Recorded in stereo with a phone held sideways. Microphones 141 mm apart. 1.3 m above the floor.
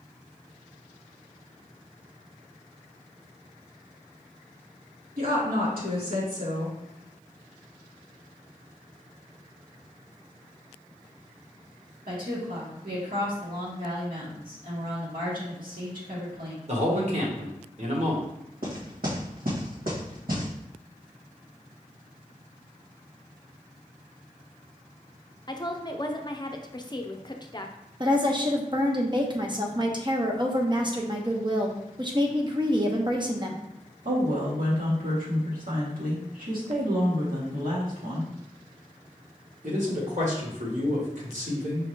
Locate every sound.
5.2 s a woman speaking: 80° right, 2.5 m
12.1 s a woman speaking: 80° right, 2.5 m
16.7 s a man speaking: 50° right (ahead or behind), 1.5 m
18.6 s knocking: 85° right, 1.4 m
25.5 s a woman speaking: 30° left (ahead or behind), 0.5 m
28.0 s a woman speaking: 35° right (ahead or behind), 0.8 m
34.0 s a woman speaking: 80° right, 2.0 m
39.6 s a man speaking: 55° right (ahead or behind), 1.7 m